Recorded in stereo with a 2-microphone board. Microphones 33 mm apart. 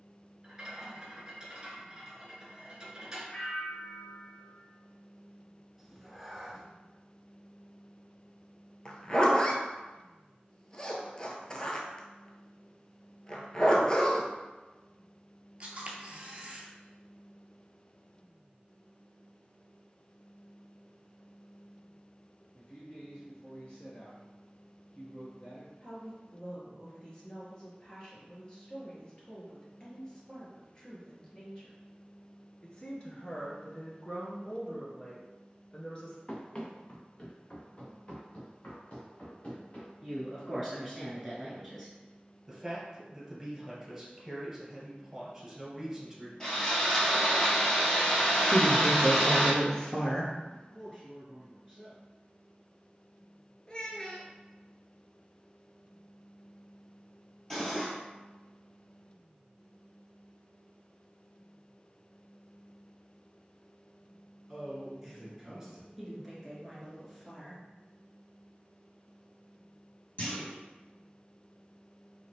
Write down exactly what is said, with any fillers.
A few days before he set out, he wrote that How we glow over these novels of passion when the story is told with any spark of truth and nature. It seemed to her that it had grown bolder of late, and there was a You, of course, understand the dead languages. The fact that the bee huntress carries a heavy paunch is no reason to... Re- She didn't think they'd sound a little far. Of course you are going to accept. Oh, if it comes to... He didn't think they'd mind a little far.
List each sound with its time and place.
0.4 s a rattle: 20° right (ahead or behind), 1.4 m
3.3 s a bell: 35° left (ahead or behind), 0.9 m
5.8 s a cat meowing: 5° right (ahead or behind), 0.7 m
8.8 s a zipper: 25° left (ahead or behind), 0.6 m
15.6 s a camera shutter: 35° right (ahead or behind), 0.8 m
22.5 s a man speaking: 25° left (ahead or behind), 1.6 m
25.8 s a woman speaking: 25° left (ahead or behind), 1.7 m
32.6 s a woman speaking: 30° left (ahead or behind), 1.2 m
36.3 s running footsteps: 25° left (ahead or behind), 0.9 m; by 39.9 s 35° left (ahead or behind), 3 m
40.0 s a man speaking: centre (ahead or behind), 1.2 m
42.5 s a man speaking: 10° right (ahead or behind), 1.9 m
46.4 s sawing: 20° left (ahead or behind), 1.5 m
48.5 s a woman speaking: 20° left (ahead or behind), 1.3 m
50.5 s a man speaking: 5° left (ahead or behind), 1.3 m
53.7 s a child speaking: 30° left (ahead or behind), 0.9 m
57.5 s cutlery clinking: 10° left (ahead or behind), 1.6 m
64.5 s a man speaking: 10° right (ahead or behind), 1.5 m
66.0 s a woman speaking: centre (ahead or behind), 1.3 m
70.2 s a clunk: 35° left (ahead or behind), 2.0 m